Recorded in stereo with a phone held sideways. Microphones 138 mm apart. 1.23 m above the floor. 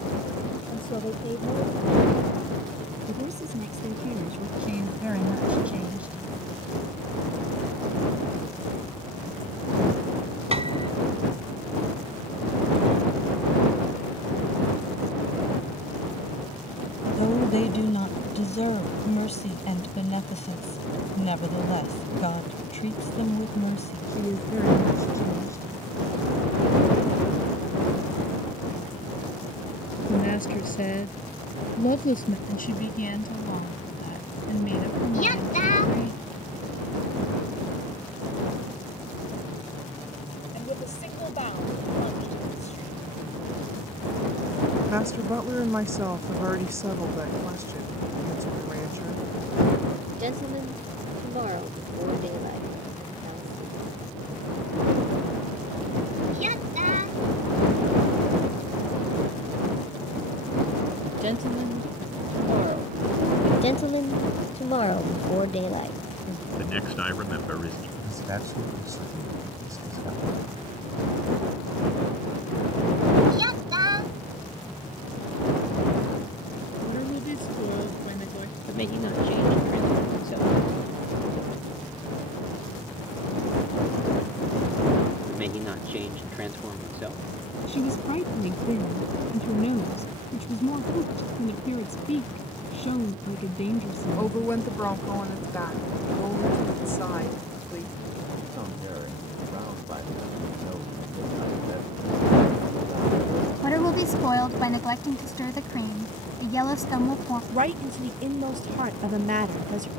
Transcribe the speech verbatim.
So they paid more for it. The horses next they're huge, with changed, very much changed. Though they do not deserve mercy and beneficence, nevertheless God treats them with mercy. He is very much changed. The master said, "Loveless," and she began to long for that, and made up her mind to agree. And with a single bound, plunged into the stream. Master Butler and myself have already settled that question, answered the rancher. Gentlemen, tomorrow before daylight. Yes, Dad. Gentlemen, tomorrow. Gentlemen, tomorrow before daylight. The next I remember is He's absolutely certain this is happening. Yes, Dad. Where will this go, my boy? But may he not change and transform himself. May he not change and transform himself. She was frightfully thin, and her nose, which was more hooked than it its beak, shone like a danger sign. Over went the bronco on its back, rolled to its side, asleep. Tom Jerry, roused by the nose, butter will be spoiled by neglecting to stir the cream. The Yellowstone will form right into the inmost heart of a matter, does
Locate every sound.
0.7 s a woman speaking: 40° left (ahead or behind)
3.1 s a woman speaking: 55° right (ahead or behind)
4.6 s a woman speaking: 10° right (ahead or behind)
10.5 s a piano: 45° right (ahead or behind)
17.2 s a woman speaking: 50° left (ahead or behind)
24.1 s a woman speaking: 20° left (ahead or behind)
30.1 s a woman speaking: 75° left (ahead or behind)
32.5 s a woman speaking: 85° left
35.1 s a woman speaking: 65° left (ahead or behind)
40.5 s a woman speaking: 55° left (ahead or behind)
44.9 s a woman speaking: 20° right (ahead or behind)
50.2 s a woman speaking: 70° right (ahead or behind)
56.3 s a woman speaking: 65° right (ahead or behind)
61.2 s a woman speaking: 65° right (ahead or behind)
63.6 s a woman speaking: 45° left (ahead or behind)
66.6 s a man speaking: 10° left (ahead or behind)
68.0 s a man speaking: 25° right (ahead or behind)
73.3 s a woman speaking: 30° right (ahead or behind)
76.8 s a woman speaking: 70° left (ahead or behind)
78.7 s a man speaking: 70° left (ahead or behind)
85.3 s a man speaking: 10° right (ahead or behind)
87.7 s a woman speaking: 50° left (ahead or behind)
94.1 s a woman speaking: 15° left (ahead or behind)
98.5 s a man speaking: 40° right (ahead or behind)
103.6 s a woman speaking: 25° left (ahead or behind)
107.5 s a woman speaking: 65° right (ahead or behind)